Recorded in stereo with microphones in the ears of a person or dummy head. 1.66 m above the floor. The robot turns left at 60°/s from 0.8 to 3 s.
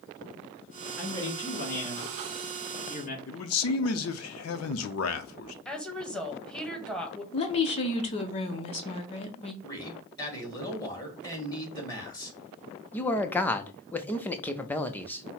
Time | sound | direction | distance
1.0 | a man speaking | 170° left | 2.5 m
3.3 | a man speaking | 85° left | 0.6 m
5.7 | a woman speaking | centre (ahead or behind) | 1.3 m
7.3 | a woman speaking | 25° left (ahead or behind) | 0.7 m
9.6 | a man speaking | 20° left (ahead or behind) | 2 m
12.9 | a man speaking | 10° left (ahead or behind) | 0.6 m